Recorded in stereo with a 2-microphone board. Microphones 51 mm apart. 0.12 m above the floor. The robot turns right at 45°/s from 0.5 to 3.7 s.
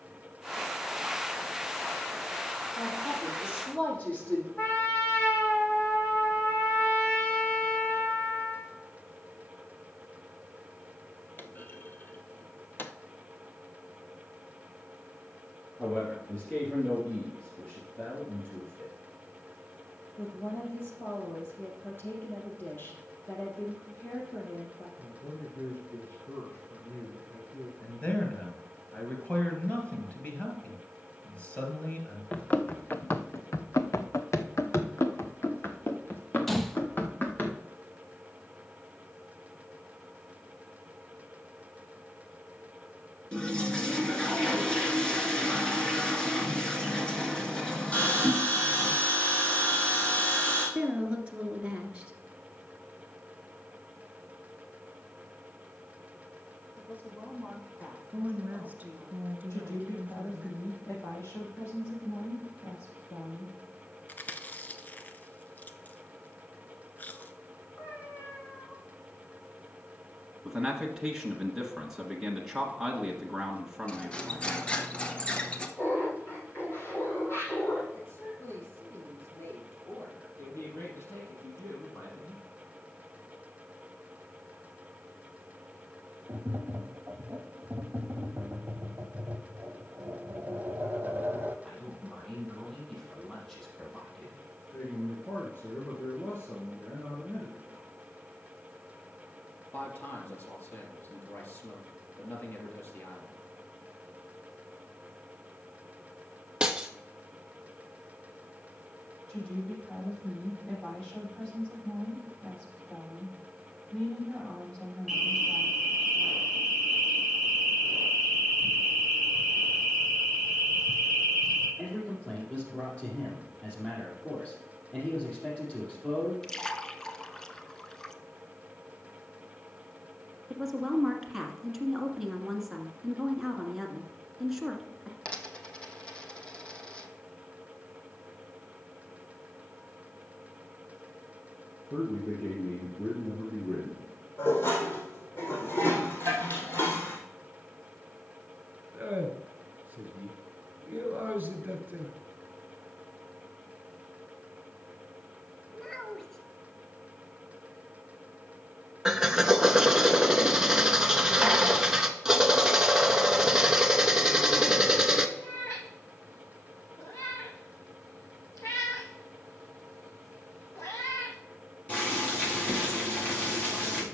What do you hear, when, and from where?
2.8 s a woman speaking: 105° left, 5 m; by 4.5 s 150° left, 5 m
4.6 s a trumpet: 45° left (ahead or behind), 5.5 m
11.4 s a clunk: 40° left (ahead or behind), 0.7 m
15.8 s a man speaking: 25° left (ahead or behind), 2.5 m
20.2 s a woman speaking: 45° left (ahead or behind), 3.5 m
25.0 s a man speaking: 45° left (ahead or behind), 2.5 m
27.8 s a man speaking: 30° left (ahead or behind), 2.5 m
32.3 s running footsteps: 30° left (ahead or behind), 1.0 m; by 37.5 s 40° left (ahead or behind), 2.5 m
36.5 s a gunshot: centre (ahead or behind), 0.7 m
43.3 s a toilet flushing: 20° left (ahead or behind), 1.9 m
47.9 s a bell: 25° left (ahead or behind), 3 m
50.8 s a woman speaking: 20° right (ahead or behind), 1.4 m
56.8 s a woman speaking: 35° left (ahead or behind), 5 m
58.1 s a woman speaking: 35° right (ahead or behind), 1.6 m
59.5 s a woman speaking: 70° left (ahead or behind), 3.5 m
64.1 s chewing: 35° left (ahead or behind), 0.6 m
67.8 s a cat meowing: 55° left (ahead or behind), 3 m
70.5 s a man speaking: 5° right (ahead or behind), 1.3 m
73.9 s cutlery clinking: 25° left (ahead or behind), 1.2 m
75.8 s laughter: 55° left (ahead or behind), 4.5 m
77.9 s a woman speaking: 50° left (ahead or behind), 3.5 m
80.4 s a man speaking: 60° left (ahead or behind), 4.5 m
86.3 s tapping: 45° right (ahead or behind), 1.1 m
91.6 s a man speaking: 10° left (ahead or behind), 4.5 m
94.7 s a man speaking: 45° left (ahead or behind), 2 m
99.7 s a man speaking: 50° left (ahead or behind), 2.5 m
106.6 s breaking glass: 15° right (ahead or behind), 1.0 m
109.3 s a woman speaking: 20° left (ahead or behind), 5.5 m
115.1 s an alarm: centre (ahead or behind), 4.5 m
121.8 s a man speaking: 20° left (ahead or behind), 4 m
126.4 s a splash: 15° left (ahead or behind), 0.6 m
130.5 s a woman speaking: 5° right (ahead or behind), 1.6 m
135.2 s a dropped coin: 20° left (ahead or behind), 1.0 m
141.9 s a man speaking: 50° left (ahead or behind), 3 m
144.4 s dishes clattering: 55° left (ahead or behind), 3 m
148.9 s a man speaking: 30° right (ahead or behind), 1.6 m
155.7 s a child speaking: 10° left (ahead or behind), 1.2 m
159.1 s a drill: 15° right (ahead or behind), 0.7 m
165.4 s a cat meowing: 80° left, 1.5 m
171.9 s boiling: 30° left (ahead or behind), 4.5 m